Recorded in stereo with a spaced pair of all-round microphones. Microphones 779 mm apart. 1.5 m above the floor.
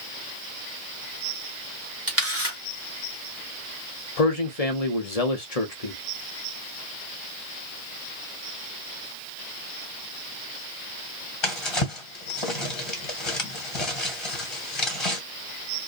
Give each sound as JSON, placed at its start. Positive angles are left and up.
{"t": 2.1, "sound": "a camera shutter", "side_deg": -20, "distance_m": 1.1}
{"t": 4.2, "sound": "a man speaking", "side_deg": 55, "distance_m": 0.7}
{"t": 11.4, "sound": "a drawer", "side_deg": 35, "distance_m": 1.6}